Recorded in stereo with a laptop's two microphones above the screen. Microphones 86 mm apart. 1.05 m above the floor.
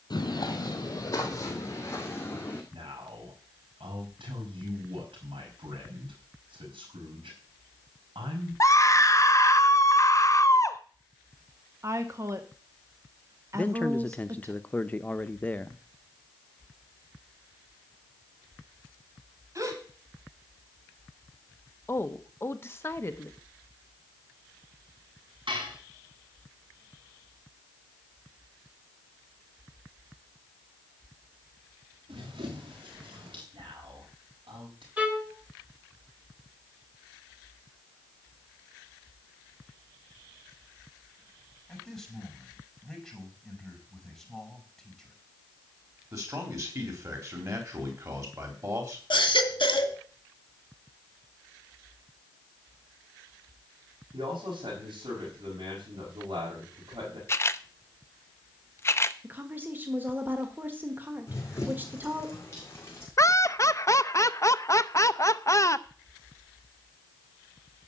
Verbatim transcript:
Now, I'll tell you what, my friend, said Scrooge. I'm... I call it... Then turned his attention to the clergy already there. Oh, oh, decidedly. Now, I'll... At this moment, Rachel entered with a small tea tray. The strongest heat effects are naturally caused by boss... He also sent his servant to the mansion of the ladder to cut it. The conversation was all about a horse and cart, which the tall...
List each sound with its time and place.
0.1 s footsteps: 55° left (ahead or behind), 2 m; by 2.6 s 30° left (ahead or behind), 4 m
2.7 s a man speaking: 90° right, 6 m
8.6 s a scream: 35° left (ahead or behind), 0.9 m
11.8 s a woman speaking: 40° right (ahead or behind), 0.9 m
13.5 s a man speaking: 20° left (ahead or behind), 0.6 m
19.6 s a gasp: 40° right (ahead or behind), 3 m
21.9 s a woman speaking: 30° left (ahead or behind), 1.2 m
25.5 s dishes clattering: 90° right, 6 m
32.1 s running footsteps: 75° right (ahead or behind), 6 m; by 33.4 s 80° right, 5 m
33.5 s a man speaking: 80° right, 6 m
35.0 s a violin: 15° right (ahead or behind), 1.2 m
41.7 s a man speaking: 5° left (ahead or behind), 6.5 m
46.1 s a man speaking: 40° right (ahead or behind), 3.5 m
49.1 s a baby crying: 75° left (ahead or behind), 1.5 m
54.1 s a man speaking: 70° right (ahead or behind), 6 m
57.3 s a camera shutter: 30° left (ahead or behind), 0.6 m
59.2 s a woman speaking: 25° right (ahead or behind), 1.2 m
61.3 s running footsteps: 35° left (ahead or behind), 4 m; by 63.1 s 30° left (ahead or behind), 4.5 m
63.2 s laughter: 40° left (ahead or behind), 0.7 m